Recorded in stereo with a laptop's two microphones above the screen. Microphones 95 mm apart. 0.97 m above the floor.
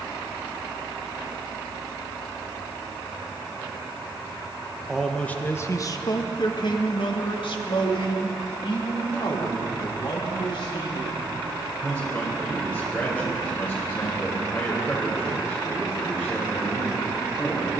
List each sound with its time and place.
4.9 s a man speaking: centre (ahead or behind), 0.8 m; by 11.3 s 65° left (ahead or behind), 4 m
11.8 s a man speaking: 20° left (ahead or behind), 3.5 m